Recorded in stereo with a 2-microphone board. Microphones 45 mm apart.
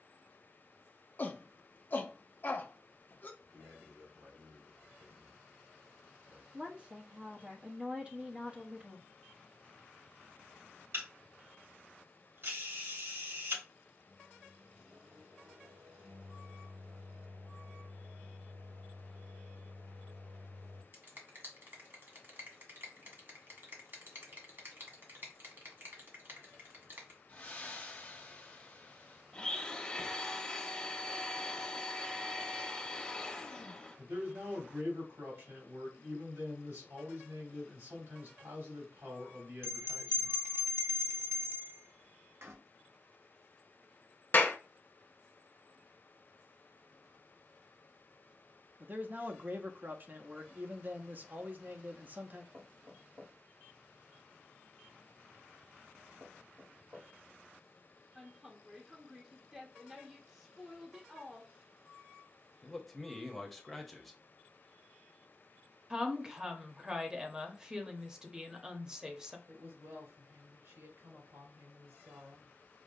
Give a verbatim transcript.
One thing, however, annoyed me not a little. There is now a graver corruption at work even than this always negative and sometimes positive power of the advertising. But there is now a graver corruption at work even than this always negative and sometimes... I'm hungry, hungry to death, and now you've spoiled it all. They look to me like scratches. Come, come, cried Emma, feeling this to be an unsafe subject. It was well for him that she had come upon him in the sorrow.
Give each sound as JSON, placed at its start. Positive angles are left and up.
{"t": 1.2, "sound": "a shout", "side_deg": 45, "distance_m": 0.7}
{"t": 3.4, "sound": "a man speaking", "side_deg": -80, "distance_m": 3.0}
{"t": 6.5, "sound": "a woman speaking", "side_deg": -25, "distance_m": 0.9}
{"t": 10.9, "sound": "a camera shutter", "side_deg": -70, "distance_m": 3.0}
{"t": 14.1, "sound": "a microwave", "side_deg": -55, "distance_m": 1.8}
{"t": 20.9, "sound": "a finger snap", "side_deg": -50, "distance_m": 1.5}
{"t": 27.3, "sound": "breathing", "side_deg": 40, "distance_m": 1.4}
{"t": 29.3, "sound": "a blender", "side_deg": 20, "distance_m": 0.6}
{"t": 34.0, "sound": "a man speaking", "side_deg": -65, "distance_m": 2.5}
{"t": 39.6, "sound": "a bell", "side_deg": -70, "distance_m": 0.5}
{"t": 44.3, "sound": "a clap", "side_deg": 50, "distance_m": 0.7}
{"t": 48.8, "sound": "a man speaking", "side_deg": -40, "distance_m": 0.6}
{"t": 52.5, "sound": "knocking", "side_deg": -60, "distance_m": 1.4}
{"t": 58.1, "sound": "a woman speaking", "side_deg": -20, "distance_m": 0.7}
{"t": 62.6, "sound": "a man speaking", "side_deg": 0, "distance_m": 0.9}
{"t": 65.9, "sound": "a woman speaking", "side_deg": -15, "distance_m": 0.8}
{"t": 69.5, "sound": "a woman speaking", "side_deg": -75, "distance_m": 2.5}